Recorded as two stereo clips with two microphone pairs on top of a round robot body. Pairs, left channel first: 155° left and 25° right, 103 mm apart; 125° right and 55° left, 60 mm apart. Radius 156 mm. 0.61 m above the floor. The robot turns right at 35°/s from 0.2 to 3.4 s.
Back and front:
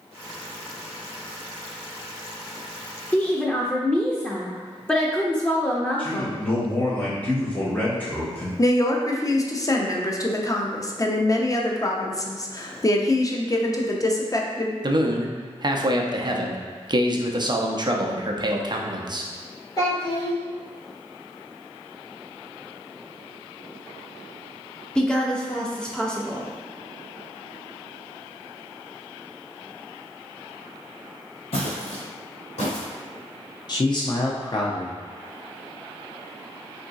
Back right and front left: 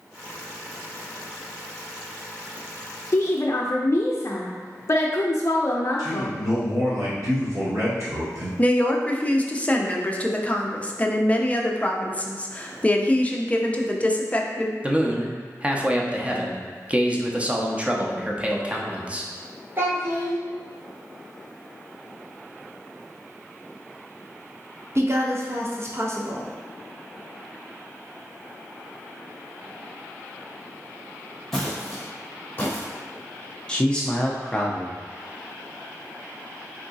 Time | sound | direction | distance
3.1 | a woman speaking | 140° right | 0.6 m
6.0 | a man speaking | 80° left | 1.7 m
8.6 | a woman speaking | straight behind | 0.7 m
14.8 | a man speaking | 5° right | 0.7 m
19.8 | a child speaking | 105° left | 1.9 m
24.9 | a woman speaking | 75° left | 1.0 m
31.5 | footsteps | 145° left | 0.9 m
33.7 | a man speaking | 165° left | 0.7 m